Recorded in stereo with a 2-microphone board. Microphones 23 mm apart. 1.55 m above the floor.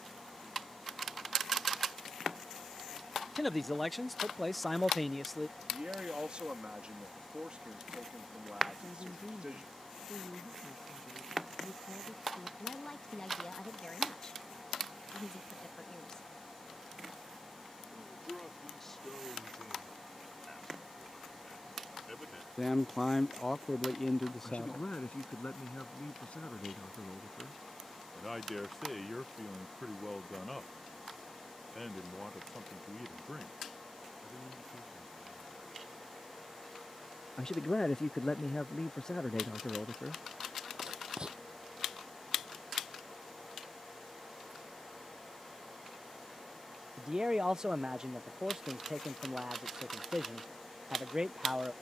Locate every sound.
3.4 s a man speaking: centre (ahead or behind)
5.6 s a man speaking: 55° right (ahead or behind)
8.7 s a woman speaking: 10° left (ahead or behind)
12.6 s a woman speaking: 35° left (ahead or behind)
17.9 s a man speaking: 15° left (ahead or behind)
22.6 s a man speaking: 10° left (ahead or behind)
24.4 s a man speaking: 85° left
28.1 s a man speaking: 5° left (ahead or behind)
34.2 s a man speaking: centre (ahead or behind)
37.4 s a man speaking: 30° left (ahead or behind)
40.8 s writing: 45° right (ahead or behind)
47.0 s a man speaking: 35° right (ahead or behind)